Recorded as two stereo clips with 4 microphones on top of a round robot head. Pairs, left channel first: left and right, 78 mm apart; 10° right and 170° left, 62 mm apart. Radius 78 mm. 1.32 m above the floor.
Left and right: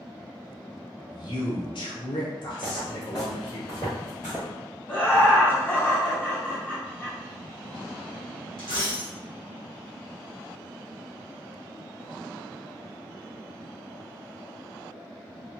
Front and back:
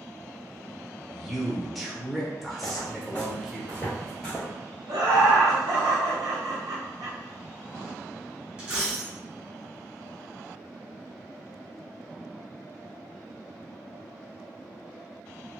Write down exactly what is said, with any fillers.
You tricked us. Make a long cue.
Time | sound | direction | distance
1.1 | a man speaking | 80° left | 1.0 m
2.6 | footsteps | 25° right | 1.4 m
4.9 | laughter | 160° left | 1.1 m
8.6 | a dropped coin | 100° left | 2.0 m